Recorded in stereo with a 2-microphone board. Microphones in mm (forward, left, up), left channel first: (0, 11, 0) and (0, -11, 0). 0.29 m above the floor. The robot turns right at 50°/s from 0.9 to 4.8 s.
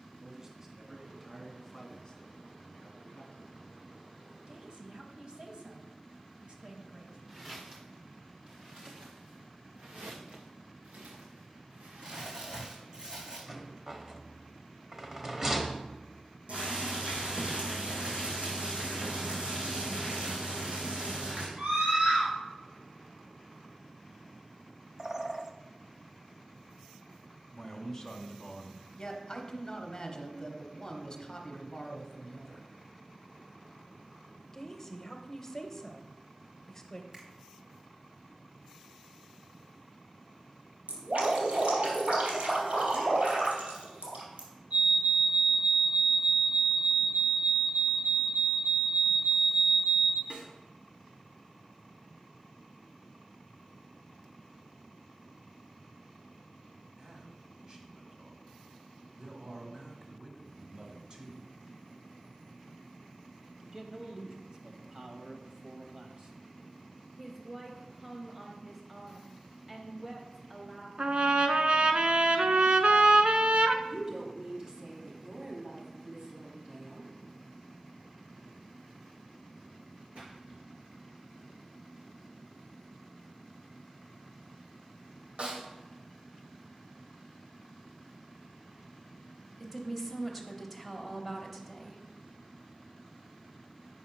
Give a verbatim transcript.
We'll just never get tired of fighting. Daisy, how can you say so? Exclaimed Grace. Son gone. Yet I do not imagine that the one was copied or borrowed from the other. Daisy, how can you say so? Exclaimed. Get no illusions about the power of the former class. His wife hung on his arm and wept aloud. You don't mean to say that you're in love with Miss Lilydale? It did me so much good to tell all about it today.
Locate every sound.
0.2 s a man speaking: 15° right, 2.5 m; by 4.0 s 140° left, 2.5 m
4.5 s a woman speaking: 45° right (ahead or behind), 1.5 m; by 7.2 s 50° right (ahead or behind), 1.5 m
7.3 s footsteps: 20° right (ahead or behind), 2.5 m; by 13.0 s 75° right (ahead or behind), 3 m
12.0 s crumpling: 40° right (ahead or behind), 3.5 m
13.5 s a rattle: 20° right (ahead or behind), 0.9 m
16.5 s boiling: 80° right, 4.5 m
21.6 s a scream: 70° right (ahead or behind), 4.5 m
25.0 s a bird: 25° right (ahead or behind), 1.2 m
27.5 s a man speaking: 5° left (ahead or behind), 1.1 m
29.0 s a man speaking: 30° left (ahead or behind), 1.3 m
34.5 s a woman speaking: 20° left (ahead or behind), 1.0 m
37.1 s a finger snap: 35° right (ahead or behind), 3 m
40.9 s dripping: 70° right (ahead or behind), 3.5 m
44.7 s a fire alarm: 55° right (ahead or behind), 4 m
50.3 s a snare drum: 60° right (ahead or behind), 2 m
57.0 s a man speaking: 35° right (ahead or behind), 1.7 m
63.7 s a man speaking: 40° right (ahead or behind), 1.2 m
67.2 s a woman speaking: 15° right (ahead or behind), 1.1 m
71.0 s a trumpet: 60° right (ahead or behind), 0.7 m
73.8 s a woman speaking: 35° right (ahead or behind), 1.9 m
80.2 s a splash: 75° right (ahead or behind), 3.5 m
85.4 s a snare drum: 55° right (ahead or behind), 2 m
89.6 s a woman speaking: 5° right (ahead or behind), 1.2 m